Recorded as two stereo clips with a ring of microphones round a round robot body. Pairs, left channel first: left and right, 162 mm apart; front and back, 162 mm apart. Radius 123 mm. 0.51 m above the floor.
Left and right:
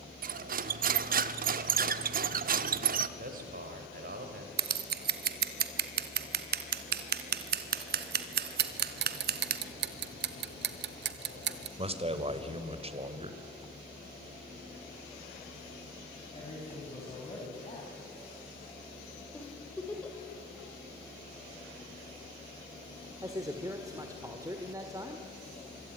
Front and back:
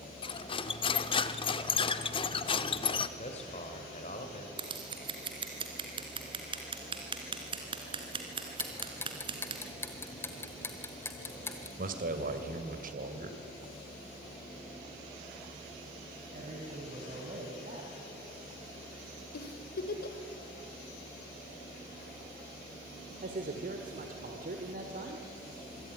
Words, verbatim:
Must I lie here much longer? Has his appearance much altered in that time?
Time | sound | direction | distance
0.2 | cutlery clinking | 60° right | 0.6 m
3.2 | a man speaking | 55° right | 3 m
4.6 | scissors | 110° right | 1.2 m
8.6 | ticking | 80° right | 1.1 m
11.8 | a man speaking | 140° right | 2.5 m
16.3 | a man speaking | 140° left | 4.5 m
19.3 | a giggle | 5° left | 2.0 m
23.2 | a man speaking | 155° right | 1.8 m